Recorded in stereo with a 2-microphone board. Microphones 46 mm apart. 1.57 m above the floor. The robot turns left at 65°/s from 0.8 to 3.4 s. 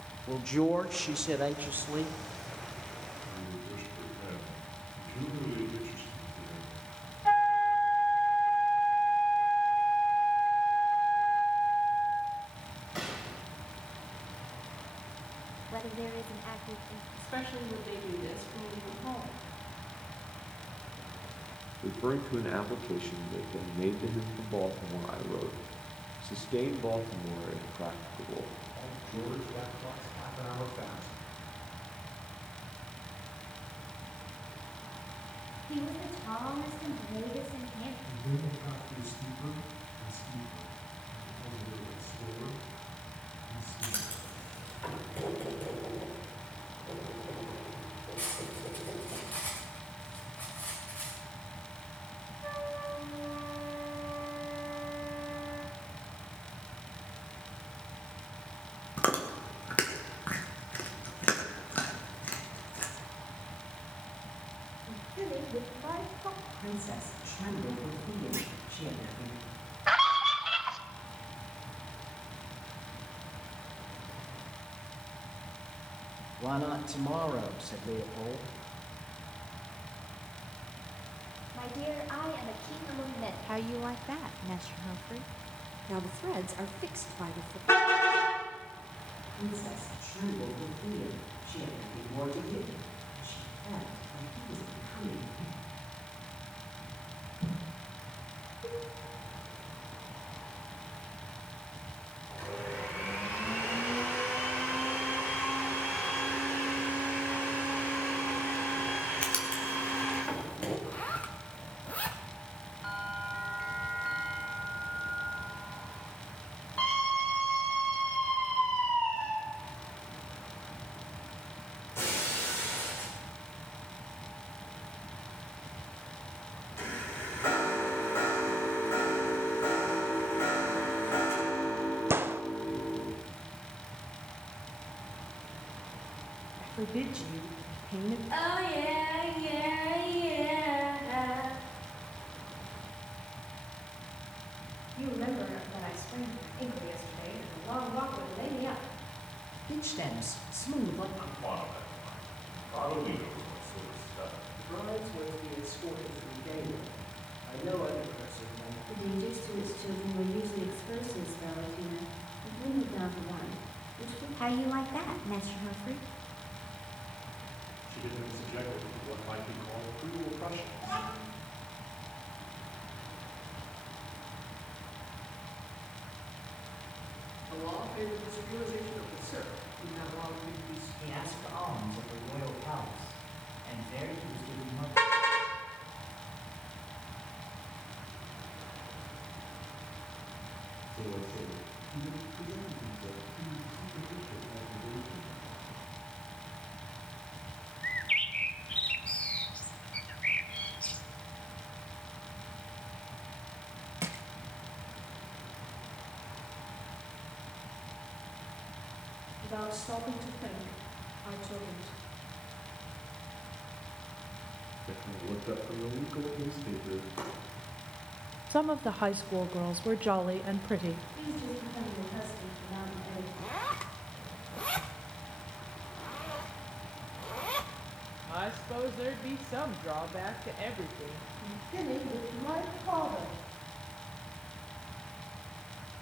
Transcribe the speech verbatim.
Well, George, she said anxiously. Whether there is an active interest. Especially when they do this when we come home. Referring to an application that had been made to him from Baltimore, I wrote, sustain Baltimore if practicable. George, that clock's half an hour fast. He was the tallest and bravest in camp. The hill got to steeper and steeper. It was a little bit slower and steeper. With five princess trembled with fear. She had nothing. Why not tomorrow, said Leopold. My dear, I am a king among men. How you like that, Master Humphrey? Now the threads are fixed by the foot. Princess trembled with fear. She had nothing more to do. She felt like he was coming. Forbid you painted. Oh yeah, yeah, yeah. You remember that I sprained my ankle yesterday and a long walk would lay me up. Pitch stems, smooth like a water. Probably knows what sort of stuff. The bride's going to be escorted through daily. I know other person. The dangers to his children were usually exposed to his fellows, you know. If we moved down to one, which would. How you like that, Master Humphrey? She had been subjected to what might be called brutal oppression. The law favored the secularization of the serf, who had a lot of duties. He asked for alms at the royal palace, and there he was given money. So I said, he was presenting himself to the superficial observation. Without stopping to think, I took it. I looked up from the legal newspaper. Some of the high school girls were jolly and pretty. He's just becoming your husband for now and then. I suppose there'd be some drawback to everything. Beginning with my father.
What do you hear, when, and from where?
0.3 s a man speaking: 15° left, 1.0 m; by 2.2 s 75° right, 1.0 m
3.3 s a man speaking: 80° left, 7.5 m; by 6.7 s 90° left, 7.5 m
7.2 s a flute: 20° left (ahead or behind), 0.5 m
12.9 s a gunshot: 5° right (ahead or behind), 3 m
15.7 s a woman speaking: 40° left (ahead or behind), 0.9 m
17.1 s a woman speaking: 40° left (ahead or behind), 3 m
21.8 s a man speaking: 20° left (ahead or behind), 1.4 m
28.8 s a man speaking: 85° left, 6.5 m
35.7 s a woman speaking: 45° left (ahead or behind), 3.5 m
38.0 s a man speaking: 70° left (ahead or behind), 6.5 m
43.8 s writing: 45° left (ahead or behind), 6 m
48.2 s cutlery clinking: 45° left (ahead or behind), 5 m
52.4 s a flute: 65° left (ahead or behind), 3 m
59.0 s chewing: 40° left (ahead or behind), 1.5 m
64.9 s a woman speaking: 65° right (ahead or behind), 2.0 m
66.4 s a woman speaking: 65° left (ahead or behind), 7 m
68.3 s a clunk: 65° right (ahead or behind), 1.5 m
69.9 s a scream: 5° right (ahead or behind), 0.9 m
76.4 s a man speaking: 15° right (ahead or behind), 1.6 m
81.5 s a woman speaking: 30° left (ahead or behind), 2.5 m
83.4 s a woman speaking: 15° right (ahead or behind), 0.5 m
85.9 s a woman speaking: 65° right (ahead or behind), 1.3 m
87.7 s a car horn: 80° left, 7.5 m
89.2 s a woman speaking: 70° left (ahead or behind), 4.5 m
95.4 s a whoosh: 75° left (ahead or behind), 6 m
98.6 s a cowbell: 45° left (ahead or behind), 6 m
102.3 s a blender: 75° left (ahead or behind), 8.5 m
109.2 s writing: 25° left (ahead or behind), 2 m
110.8 s a zipper: 35° left (ahead or behind), 1.0 m
112.8 s a bell: 5° right (ahead or behind), 0.7 m
116.8 s a scream: 50° left (ahead or behind), 3 m
122.0 s breaking glass: 75° left (ahead or behind), 3.5 m
126.8 s a chime: 85° left, 6 m
132.1 s a gunshot: 60° right (ahead or behind), 0.6 m
136.6 s a woman speaking: 25° right (ahead or behind), 2 m
138.3 s singing: 45° left (ahead or behind), 4.5 m
144.9 s a woman speaking: 65° left (ahead or behind), 6.5 m
149.7 s a man speaking: 75° left (ahead or behind), 2 m
151.2 s a man speaking: 80° left, 7 m
154.6 s a man speaking: 75° left (ahead or behind), 6 m
158.9 s a woman speaking: 70° left (ahead or behind), 5 m
164.4 s a woman speaking: 50° left (ahead or behind), 1.9 m
167.9 s a man speaking: 80° left, 5 m
170.8 s a child speaking: 80° left, 5 m
177.5 s a man speaking: 70° left (ahead or behind), 9 m
181.0 s a man speaking: 45° left (ahead or behind), 6 m
185.0 s a car horn: 75° left (ahead or behind), 3 m
190.9 s a man speaking: 65° left (ahead or behind), 6.5 m
197.8 s a bird: 30° left (ahead or behind), 0.5 m
204.0 s crushing: 75° right (ahead or behind), 0.7 m
209.4 s a woman speaking: 15° right (ahead or behind), 4 m
214.9 s a man speaking: 25° right (ahead or behind), 4 m
217.2 s chopping: 60° left (ahead or behind), 5 m
218.5 s a woman speaking: 35° right (ahead or behind), 0.6 m
221.2 s a woman speaking: 80° left, 9.5 m
223.4 s a zipper: 25° left (ahead or behind), 0.8 m
228.3 s a woman speaking: 30° right (ahead or behind), 0.7 m
231.4 s a woman speaking: 20° right (ahead or behind), 2.5 m